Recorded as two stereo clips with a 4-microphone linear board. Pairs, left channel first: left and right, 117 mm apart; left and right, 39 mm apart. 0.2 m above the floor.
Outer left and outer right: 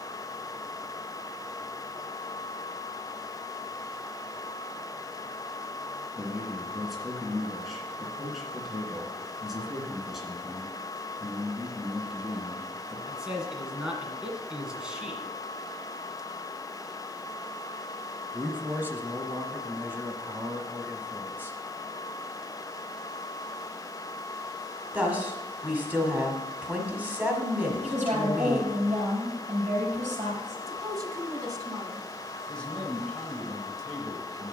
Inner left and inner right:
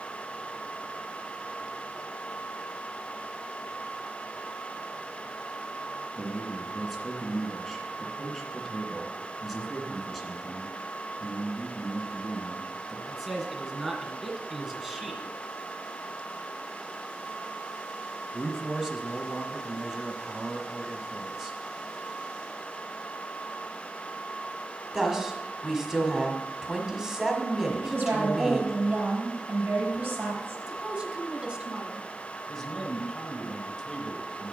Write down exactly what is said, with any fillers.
But maybe you had spoken English, approached the table as if looking for something, and then eaten left again. It says it is not an it, it is a she. Brute force is no longer the measure of power or influence. Thus, we still have twenty-seven minutes to remain. Young and very precise. Suppose you come with us tomorrow. His men pounded on the table.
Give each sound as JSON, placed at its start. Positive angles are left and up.
{"t": 6.2, "sound": "a man speaking", "side_deg": 0, "distance_m": 2.0}
{"t": 13.1, "sound": "a man speaking", "side_deg": -5, "distance_m": 1.8}
{"t": 18.3, "sound": "a man speaking", "side_deg": -15, "distance_m": 1.0}
{"t": 24.9, "sound": "a woman speaking", "side_deg": -15, "distance_m": 1.7}
{"t": 27.8, "sound": "a woman speaking", "side_deg": -70, "distance_m": 4.0}
{"t": 30.7, "sound": "a woman speaking", "side_deg": -30, "distance_m": 1.4}
{"t": 32.5, "sound": "a man speaking", "side_deg": 10, "distance_m": 1.6}